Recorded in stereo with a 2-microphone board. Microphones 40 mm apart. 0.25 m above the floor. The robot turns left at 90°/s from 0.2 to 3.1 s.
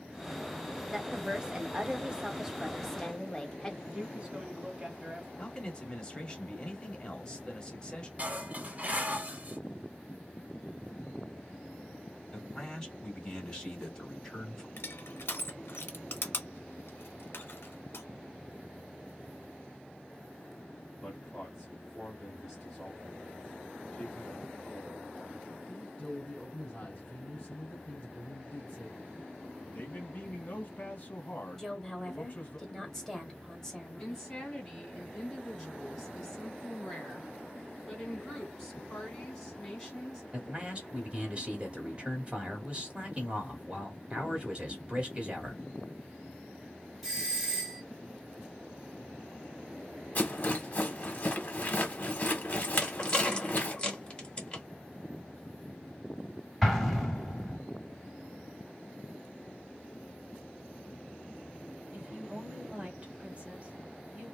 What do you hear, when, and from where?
0.9 s a woman speaking: 5° right (ahead or behind), 1.1 m; by 3.8 s 10° left (ahead or behind), 1.1 m
3.9 s a man speaking: 25° right (ahead or behind), 1.6 m
5.4 s a man speaking: 20° left (ahead or behind), 0.9 m
8.2 s dishes clattering: 35° right (ahead or behind), 1.2 m
12.3 s a man speaking: 15° left (ahead or behind), 2.0 m
14.8 s crushing: 65° left (ahead or behind), 0.8 m
21.0 s a man speaking: 5° left (ahead or behind), 1.9 m
25.7 s a man speaking: 25° left (ahead or behind), 2.5 m
29.6 s a man speaking: 45° left (ahead or behind), 1.4 m
31.6 s a woman speaking: 5° left (ahead or behind), 1.6 m
34.0 s a woman speaking: 10° left (ahead or behind), 2.5 m
40.3 s a man speaking: 30° right (ahead or behind), 1.5 m
47.0 s a doorbell: 5° right (ahead or behind), 2.0 m
50.1 s a rattle: 35° left (ahead or behind), 1.0 m
52.8 s a rattle: 20° left (ahead or behind), 1.3 m
56.6 s an explosion: 5° right (ahead or behind), 1.2 m
61.9 s a woman speaking: 35° right (ahead or behind), 1.8 m